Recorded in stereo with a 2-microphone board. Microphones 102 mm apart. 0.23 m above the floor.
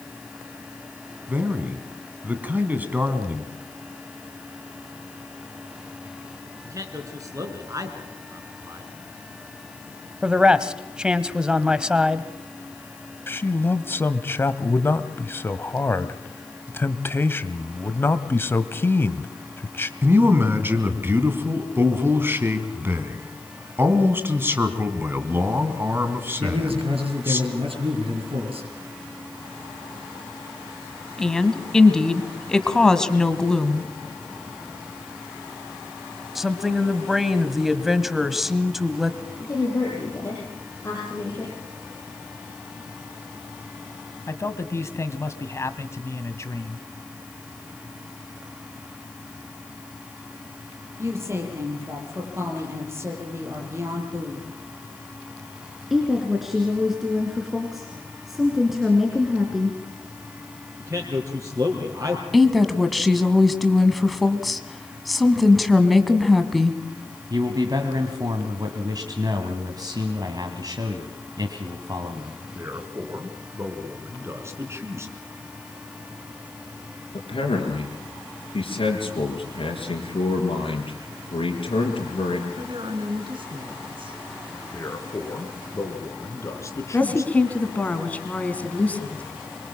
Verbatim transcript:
Very, the kindest darling. You can't go too slowly. I think. For the rest, chance was on my side. If she loved some chap, it would not be so hard. The temptation would not be so keen. Can you imagine a beautiful oval-shaped bay, almost encircled by a long arm of sand? And, indeed, it caused no gloom. Something in the brain of the adventurer seemed to let... I felt that these things must be happening to me in a dream. You say things that, for falling uncertainty, are beyond belief. Ain't that what she's always doing for folks? Something to make them happy. You can't go too slowly. I... Ain't that what she's always doing for folks? Something to make them happy. You will be better informed of what you wish to know when you have seen what I have to show you, if you will follow me. Therefore, the woman does the choosing. Apparently, he sensed what was passing through her mind, for he turned to her and... Therefore, the woman does the choosing. Thus he came to the bar which Marius had loosened.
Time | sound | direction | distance
1.3 | a man speaking | 15° right (ahead or behind) | 1.7 m
6.6 | a man speaking | 35° right (ahead or behind) | 3 m
10.2 | a man speaking | 10° right (ahead or behind) | 1.0 m
13.3 | a man speaking | 25° left (ahead or behind) | 1.0 m
20.0 | a man speaking | 20° right (ahead or behind) | 2 m
26.4 | a man speaking | 75° right (ahead or behind) | 5.5 m
31.2 | a woman speaking | 5° left (ahead or behind) | 1.6 m
36.4 | a woman speaking | 5° right (ahead or behind) | 1.3 m
39.4 | a woman speaking | 25° left (ahead or behind) | 6 m
44.3 | a man speaking | 30° left (ahead or behind) | 1.5 m
51.0 | a woman speaking | 25° right (ahead or behind) | 6.5 m
55.9 | a woman speaking | centre (ahead or behind) | 2.5 m
60.8 | a man speaking | 30° right (ahead or behind) | 4 m
62.3 | a woman speaking | centre (ahead or behind) | 1.6 m
67.3 | a man speaking | 40° right (ahead or behind) | 1.9 m
72.5 | a man speaking | 25° right (ahead or behind) | 3 m
77.1 | a man speaking | 70° left (ahead or behind) | 4 m
82.6 | a woman speaking | 60° right (ahead or behind) | 3 m
84.7 | a man speaking | 30° left (ahead or behind) | 2.5 m
86.9 | a woman speaking | 15° left (ahead or behind) | 2.5 m